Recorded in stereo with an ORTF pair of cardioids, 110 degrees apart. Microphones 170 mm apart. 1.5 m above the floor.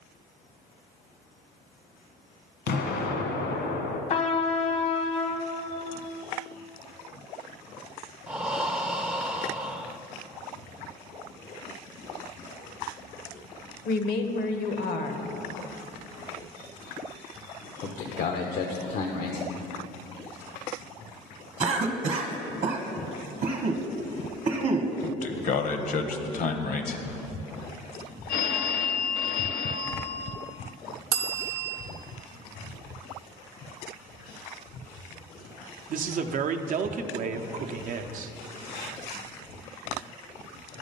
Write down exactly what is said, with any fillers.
Remain where you are. Hope to God I judge the time right. Hope to God I judge the time right. This is a very delicate way of cooking eggs.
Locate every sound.
2.7 s an explosion: 65° left, 1.4 m
4.1 s a trumpet: 40° left, 0.9 m
8.3 s breathing: 5° right, 0.6 m
13.8 s a woman speaking: 70° left, 1.1 m
17.8 s a man speaking: 60° left, 0.8 m
21.6 s a cough: 45° right, 1.1 m
25.0 s a man speaking: 50° left, 1.0 m
28.3 s a phone ringing: 70° left, 1.1 m
31.1 s a bell: 60° right, 0.8 m
35.9 s a man speaking: 50° right, 0.6 m